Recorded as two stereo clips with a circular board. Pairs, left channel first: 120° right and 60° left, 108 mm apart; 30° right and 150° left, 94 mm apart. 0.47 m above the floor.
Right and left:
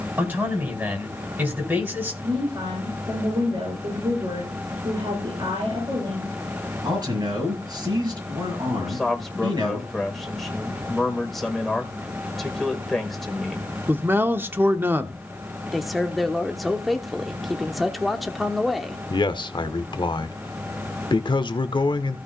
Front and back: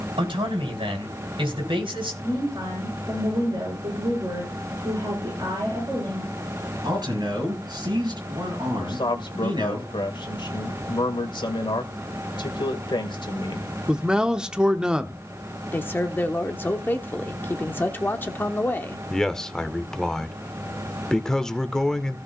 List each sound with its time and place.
0.2 s a man speaking: 130° left, 4 m
2.2 s a woman speaking: 105° left, 7.5 m
6.8 s a man speaking: 110° left, 7 m
8.8 s a man speaking: 30° right, 2.5 m
13.9 s a man speaking: 85° left, 0.7 m
15.7 s a man speaking: 30° right, 0.9 m
19.1 s a man speaking: 110° right, 1.1 m